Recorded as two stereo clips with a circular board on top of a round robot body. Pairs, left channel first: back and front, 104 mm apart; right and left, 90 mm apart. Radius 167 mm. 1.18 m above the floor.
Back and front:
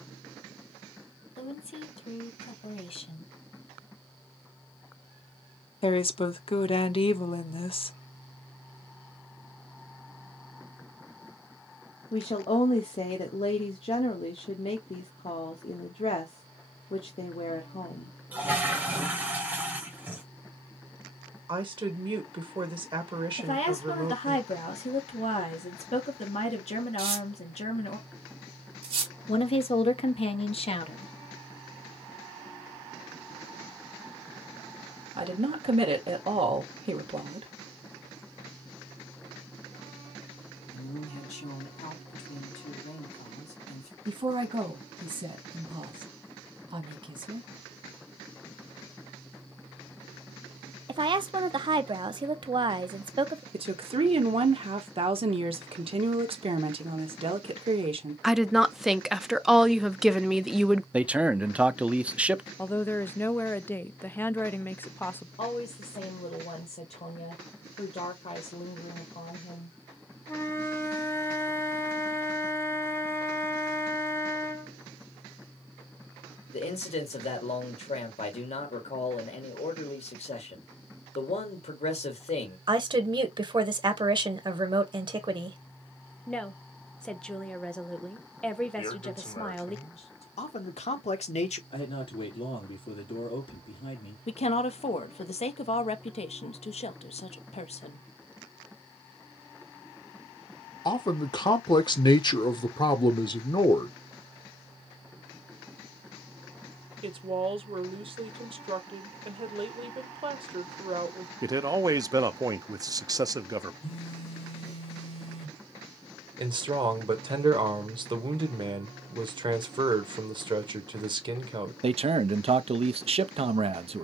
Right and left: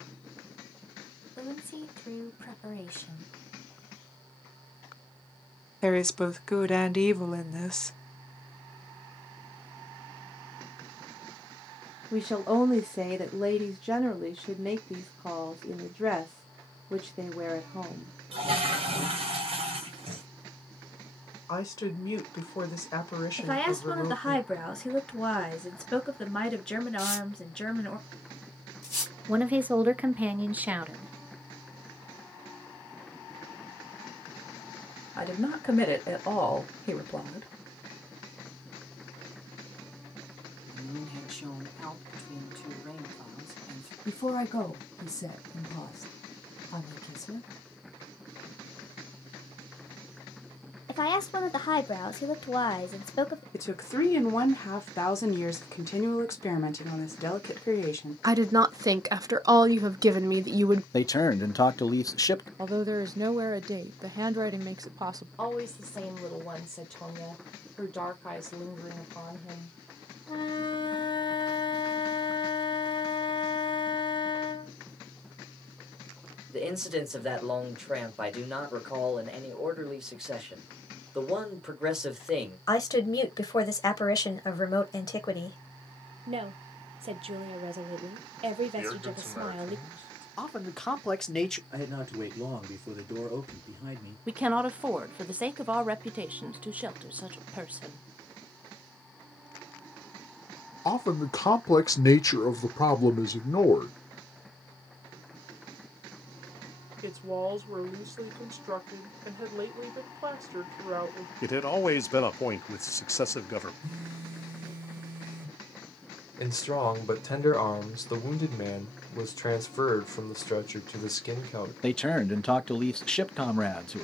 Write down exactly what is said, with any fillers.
Fluency through preparation. There is both good and evil in this. We shall only say that ladies generally should make these calls in the dress which they wear at home. I stood mute before this apparition. If I asked one of the highbrows, he looked wise and spoke of the might of German arms and German or... One of his older companions shouted. I did not commit it at all, he replied. The moon had shone out between two rain clouds, and before I go, he said and paused, I may kiss her? If I asked one of the highbrows, he looked wise and spoke of... It took three and one half thousand years of continual experimenting on this delicate creation. I did not think, after all you have given me, that you would... They turned and talked to Leif's ship. Although there is nowhere a date, the handwriting makes it possible. Always the same little one, said Tonya, her dark eyes lingering upon him. The incidents of that long tramp I do not recall in any orderly succession. The one progressive thing... I stood mute before this apparition of remote antiquity. No, said Julia resolutely, every vestige of a smile. Often the complex nature... I had not to wait long before the door opened behind me. We cannot afford, for the sake of our reputations, to shelter such a person. Often the complex nature of the problem is ignored. Its walls were loosely constructed and had lately been plastered throughout with... It had always been a point with successive government. In strong but tender arms, the wounded man was transferred from the stretcher to the skin couch. They turned and talked to Leif's ship comrades, who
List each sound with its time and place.
1.4 s a woman speaking: 155° right, 1.2 m
5.8 s a woman speaking: 170° right, 0.9 m
12.1 s a woman speaking: straight behind, 1.1 m
18.3 s a toilet flushing: 75° left, 0.8 m
21.5 s a woman speaking: 40° right, 1.2 m
23.4 s a woman speaking: 175° right, 2 m
27.0 s tearing paper: 25° right, 1.9 m
29.3 s a woman speaking: 165° left, 0.9 m
35.1 s a woman speaking: 25° right, 1.6 m
40.7 s a man speaking: straight behind, 3 m
44.0 s a woman speaking: 40° right, 1.6 m
50.9 s a woman speaking: 45° right, 0.5 m
53.5 s a woman speaking: 30° right, 1.0 m
58.2 s a woman speaking: 85° left, 0.6 m
60.9 s a man speaking: 70° right, 0.6 m
62.6 s a woman speaking: 115° left, 0.6 m
65.4 s a woman speaking: 170° right, 1.3 m
70.3 s a flute: 115° right, 0.9 m
76.5 s a man speaking: 175° left, 1.8 m
82.7 s a woman speaking: 40° right, 1.2 m
86.3 s a woman speaking: 100° left, 0.7 m
88.8 s a man speaking: 165° left, 2.5 m
90.4 s a man speaking: 175° right, 1.0 m
91.7 s a man speaking: 150° left, 2.5 m
94.3 s a woman speaking: 165° left, 0.7 m
100.8 s a man speaking: 140° right, 0.7 m
107.0 s a woman speaking: 35° left, 0.9 m
111.4 s a man speaking: 45° right, 0.6 m
113.8 s a phone buzzing: 155° left, 1.4 m
116.4 s a man speaking: 40° right, 1.1 m
121.8 s a man speaking: 10° right, 0.5 m